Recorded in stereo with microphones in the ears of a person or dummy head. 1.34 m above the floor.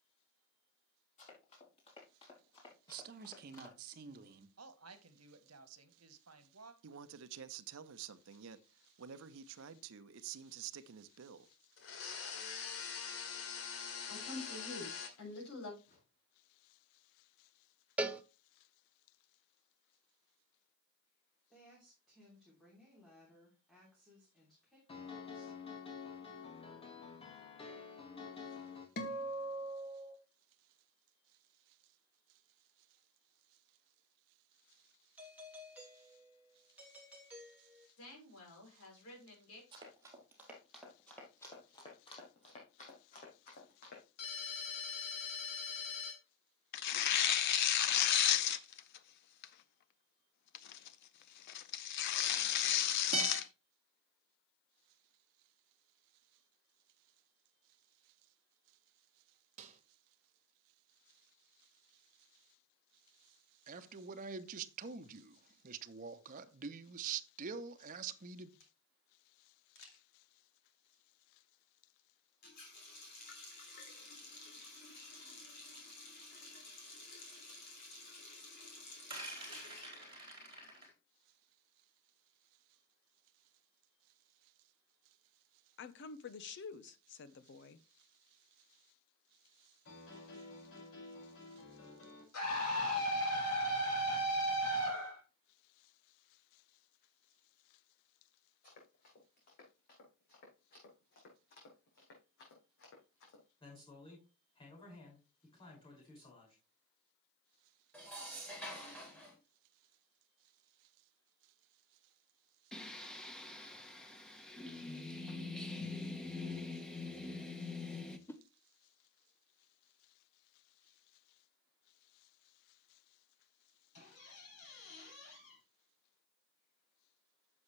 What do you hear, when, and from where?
1.2 s running footsteps: 40° left (ahead or behind), 5.5 m; by 3.8 s 15° left (ahead or behind), 4.5 m
2.9 s a man speaking: 50° right (ahead or behind), 0.9 m
4.6 s a woman speaking: 80° right, 1.2 m
6.8 s a man speaking: 75° right (ahead or behind), 0.7 m
11.8 s a blender: 70° left (ahead or behind), 2 m
14.1 s a woman speaking: 75° left (ahead or behind), 6.5 m
15.8 s a whoosh: 45° left (ahead or behind), 5.5 m
18.0 s a cowbell: 5° right (ahead or behind), 0.6 m
21.5 s a woman speaking: centre (ahead or behind), 3 m
24.9 s a piano: 30° left (ahead or behind), 1.7 m
29.0 s a guitar: 45° left (ahead or behind), 2.0 m
35.2 s a doorbell: 5° right (ahead or behind), 3 m
38.0 s a woman speaking: 75° left (ahead or behind), 5.5 m
39.7 s running footsteps: 30° right (ahead or behind), 2.5 m; by 44.0 s 55° left (ahead or behind), 4.5 m
44.2 s a ringtone: 55° left (ahead or behind), 4.5 m
46.7 s tearing paper: 60° left (ahead or behind), 0.5 m
53.1 s a guitar: 30° right (ahead or behind), 1.9 m
59.6 s a microwave: 40° right (ahead or behind), 1.2 m
63.7 s a man speaking: 45° right (ahead or behind), 0.8 m
68.6 s a camera shutter: 65° left (ahead or behind), 2 m
72.4 s a running tap: 55° left (ahead or behind), 3 m
79.1 s a rattle: 25° right (ahead or behind), 4 m
85.8 s a woman speaking: 55° left (ahead or behind), 0.8 m
89.8 s a piano: 75° left (ahead or behind), 5.5 m
92.3 s a scream: 80° left, 6 m
98.6 s running footsteps: 45° left (ahead or behind), 6 m; by 103.5 s 65° left (ahead or behind), 4.5 m
103.6 s a man speaking: 25° left (ahead or behind), 6 m
107.9 s dishes clattering: 5° left (ahead or behind), 3.5 m
112.7 s singing: 5° left (ahead or behind), 1.2 m
118.3 s a whoosh: 15° left (ahead or behind), 0.8 m
123.9 s a squeak: 75° left (ahead or behind), 6.5 m